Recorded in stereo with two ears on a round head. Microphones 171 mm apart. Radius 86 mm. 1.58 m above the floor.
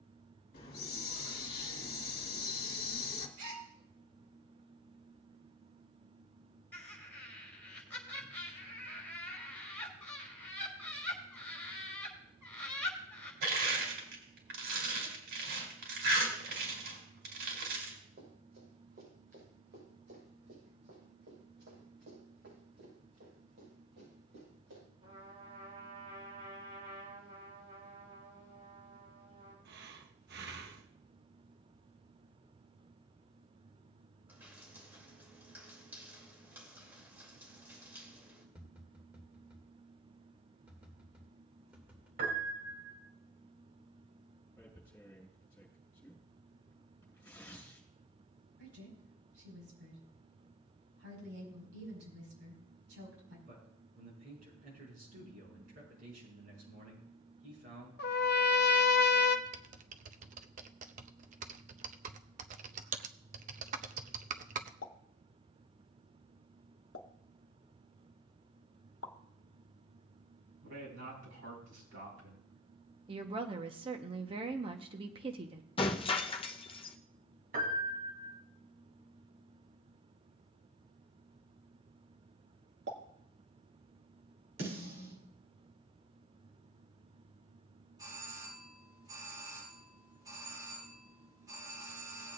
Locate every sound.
0.5 s a hiss: 50° left (ahead or behind), 1.6 m
3.4 s a gasp: 75° right (ahead or behind), 3 m
6.7 s laughter: 10° left (ahead or behind), 3.5 m
13.4 s crushing: 70° right (ahead or behind), 3.5 m
18.2 s running footsteps: 50° right (ahead or behind), 6.5 m; by 24.8 s 65° right (ahead or behind), 9.5 m
25.0 s a trumpet: 30° right (ahead or behind), 4 m
29.6 s breathing: 60° right (ahead or behind), 1.0 m
34.3 s dripping: 10° right (ahead or behind), 2.5 m
38.5 s tapping: 5° right (ahead or behind), 2.5 m
42.2 s a piano: 65° right (ahead or behind), 3.5 m
44.6 s tearing paper: 10° left (ahead or behind), 5.5 m
48.6 s a woman speaking: 65° right (ahead or behind), 5 m
53.5 s a man speaking: 45° right (ahead or behind), 6 m
58.0 s a trumpet: 55° left (ahead or behind), 0.8 m
59.5 s typing on a keyboard: 40° right (ahead or behind), 0.7 m
64.8 s a pop: 85° left, 1.1 m
70.6 s a man speaking: 75° right (ahead or behind), 5.5 m
73.1 s a woman speaking: 30° right (ahead or behind), 1.1 m
75.8 s breaking glass: 30° left (ahead or behind), 0.8 m
77.5 s a piano: 45° right (ahead or behind), 2.5 m
82.9 s a pop: 70° right (ahead or behind), 1.8 m
84.6 s a snare drum: 55° right (ahead or behind), 8 m
88.0 s a doorbell: 20° right (ahead or behind), 6 m